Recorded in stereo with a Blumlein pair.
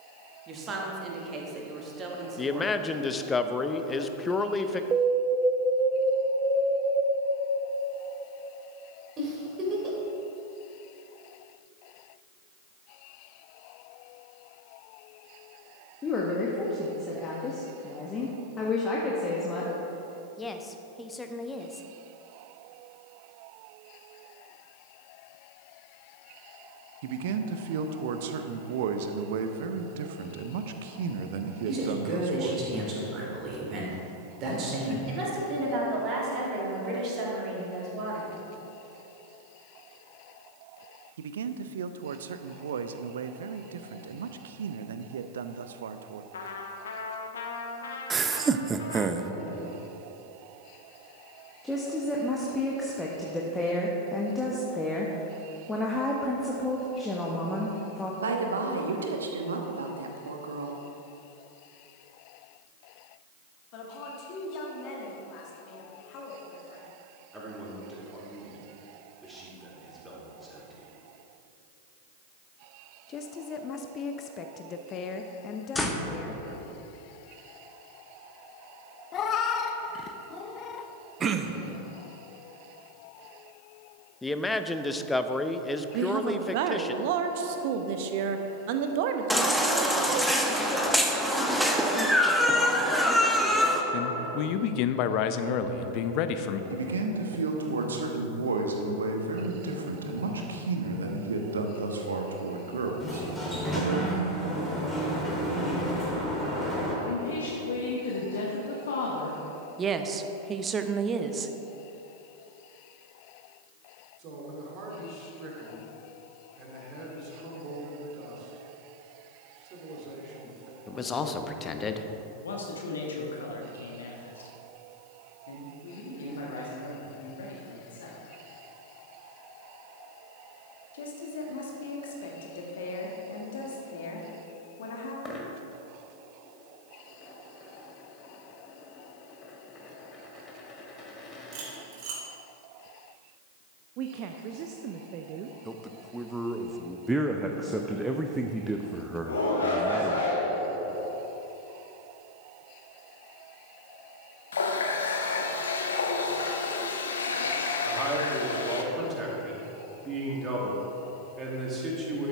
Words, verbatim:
Your silence indicates that you are still in support. The imagined discovery is purely fictional. You are very fortunate, said Athos, rising. I wish I could say as much. Yes, he certainly is. He began to feel toward certain boys in a way very different and much keener than he has done before. He's as good as his handsome, I believe, and that same... It must have been about the last effort of a British submarine in those waters. He began to feel toward certain boys in a way very different and much keener than he had done thus far toward... Just as it must be expected to fare, and does fare, when a high-principled gentlewoman thought... By the by, you touched him up about that poor girl. But upon two young men in the class made a powerful difference. Everyone looked at Joaquin. The sheep at his belt was empty. Just as it must be expected to fare, and does fare. The imagined discovery is purely fictitious. We have a very large school this year, and the dormitory. Then will you begin by rising early and being ready for me? He began to feel toward certain boys in a way very different and much keener than he had done thus far toward girls. Impatient waiting for the death of the father. Yes, he certainly is. So when the heart is stricken and the head is humbled in the dust, civilization... It was also pretended. Once the true nature of color became manifest, and we became our rising early and ready for itself. Just as it must be expected to fare, and does fare, when a heart... We can't resist them if they do. Felt the quiver of... Vera had accepted everything he did for her. I was well protected, being double, and the situation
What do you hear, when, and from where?
0.5 s a woman speaking: 25° right, 1.8 m
2.4 s a man speaking: 15° left, 0.6 m
4.9 s an alarm: 20° right, 1.2 m
9.2 s a giggle: 25° right, 2.5 m
16.0 s a woman speaking: 25° left, 1.2 m
20.4 s a woman speaking: 10° left, 0.9 m
27.0 s a man speaking: 55° right, 0.7 m
31.6 s a man speaking: 35° right, 3 m
35.1 s a woman speaking: 35° right, 3 m
41.2 s a man speaking: 65° right, 0.5 m
46.3 s a trumpet: 65° left, 0.9 m
48.1 s laughter: 20° right, 0.6 m
51.6 s a woman speaking: 10° left, 1.1 m
58.2 s a woman speaking: 70° right, 1.2 m
63.7 s a woman speaking: 40° left, 1.9 m
67.3 s a man speaking: 5° right, 3.5 m
73.1 s a woman speaking: 30° left, 0.6 m
75.8 s a door slam: 10° left, 1.6 m
79.1 s a cat meowing: 30° left, 0.6 m
81.2 s throat clearing: 25° right, 0.7 m
84.2 s a man speaking: 10° left, 0.5 m
85.9 s a woman speaking: 50° right, 0.8 m
89.3 s a baby crying: straight ahead, 0.9 m
93.9 s a man speaking: 40° left, 0.6 m
96.7 s a man speaking: 70° right, 1.1 m
103.0 s a sliding door: 5° left, 3 m
107.0 s a woman speaking: 60° left, 1.2 m
109.8 s a woman speaking: 20° right, 0.7 m
114.2 s a man speaking: 35° right, 2.5 m
120.9 s a man speaking: 20° left, 0.8 m
122.4 s a man speaking: 65° left, 1.2 m
125.5 s a man speaking: 60° left, 1.7 m
130.9 s a woman speaking: 60° left, 1.7 m
135.2 s a dropped coin: 20° left, 1.8 m
141.5 s cutlery clinking: 45° right, 2 m
144.0 s a woman speaking: 40° right, 0.6 m
145.7 s a man speaking: 5° right, 0.7 m
147.1 s a man speaking: 5° right, 0.6 m
149.3 s a shout: 70° left, 3 m
154.5 s a running tap: 70° left, 0.7 m
157.8 s a man speaking: 25° right, 2.5 m